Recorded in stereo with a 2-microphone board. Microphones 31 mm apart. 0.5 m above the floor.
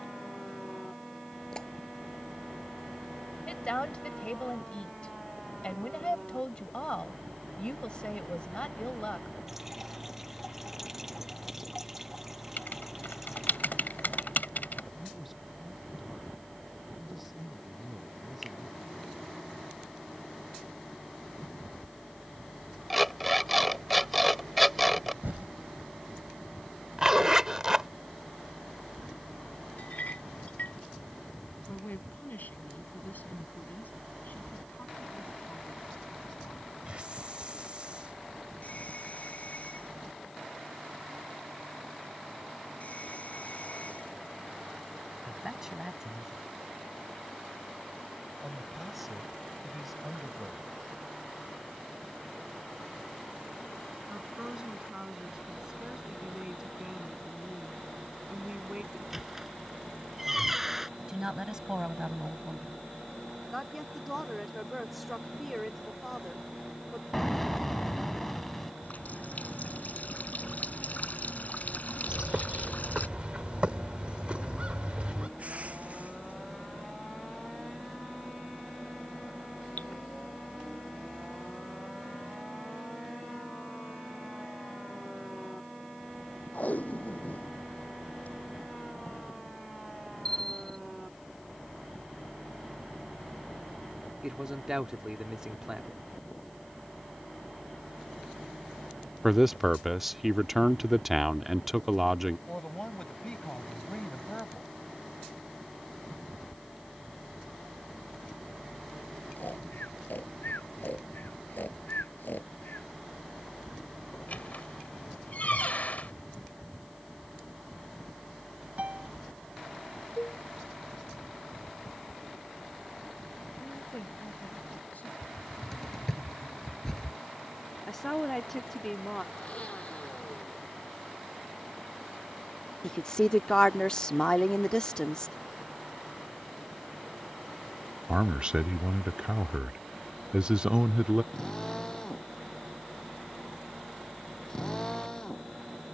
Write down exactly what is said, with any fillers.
Sit down to the table and eat, and when I have told you all, you will say it was not ill luck. It was quite dark. The December wind was a little her way of punishing me for this imprudence, she concocted this proverb. That's Latin. On the passive, it is undergrowth. Our frozen trousers could scarcely be made to bend at the knee, and we waited. Do not let us quarrel about an old woman. Not yet the daughter at her birth struck fear into the father, but... It was undoubtedly the missing plant. For this purpose, he returned to the town and took a lodging. Or the one with the peacock in green and purple. I saw what I took to be moth. He could see the gardener smiling in the distance. Farmer said he wanted a cowherd, as his own had left.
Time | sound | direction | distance
1.5 | a pop | 20° left (ahead or behind) | ?
3.5 | a woman speaking | 35° left (ahead or behind) | ?
9.5 | dripping | 10° right (ahead or behind) | ?
12.6 | writing | 65° left (ahead or behind) | ?
14.9 | a man speaking | 5° right (ahead or behind) | ?
18.4 | a finger snap | centre (ahead or behind) | ?
22.9 | an alarm clock | centre (ahead or behind) | ?
25.2 | typing on a keyboard | 65° right (ahead or behind) | ?
27.0 | a zipper | 20° right (ahead or behind) | ?
29.8 | a clink | 55° left (ahead or behind) | ?
31.7 | a woman speaking | 65° left (ahead or behind) | ?
36.9 | a hiss | 35° right (ahead or behind) | ?
38.6 | a doorbell | 50° left (ahead or behind) | ?
45.3 | a man speaking | 15° right (ahead or behind) | ?
48.4 | a man speaking | 5° right (ahead or behind) | ?
54.1 | a woman speaking | 20° right (ahead or behind) | ?
58.9 | a squeak | 10° right (ahead or behind) | ?
61.0 | a woman speaking | 20° right (ahead or behind) | ?
63.5 | a woman speaking | centre (ahead or behind) | ?
67.1 | an explosion | 5° left (ahead or behind) | ?
68.8 | a running tap | 55° left (ahead or behind) | ?
72.1 | a bird | 40° right (ahead or behind) | ?
75.4 | crushing | 45° right (ahead or behind) | ?
79.8 | dripping | 60° left (ahead or behind) | ?
86.5 | tape being pulled | 55° left (ahead or behind) | ?
90.2 | a bell | 15° left (ahead or behind) | ?
94.2 | a man speaking | 20° right (ahead or behind) | ?
99.2 | a man speaking | 5° right (ahead or behind) | ?
102.5 | a man speaking | 25° left (ahead or behind) | ?
109.4 | snoring | 70° left (ahead or behind) | ?
114.1 | a squeak | 55° left (ahead or behind) | ?
118.8 | a piano | 50° right (ahead or behind) | ?
120.2 | a cowbell | 40° left (ahead or behind) | ?
123.6 | a woman speaking | 55° left (ahead or behind) | ?
125.2 | a cupboard door | 15° left (ahead or behind) | ?
127.9 | a woman speaking | 10° left (ahead or behind) | ?
129.3 | a blender | 40° left (ahead or behind) | ?
132.8 | a woman speaking | 25° left (ahead or behind) | ?
138.1 | a man speaking | 30° right (ahead or behind) | ?
141.3 | a drill | 20° left (ahead or behind) | ?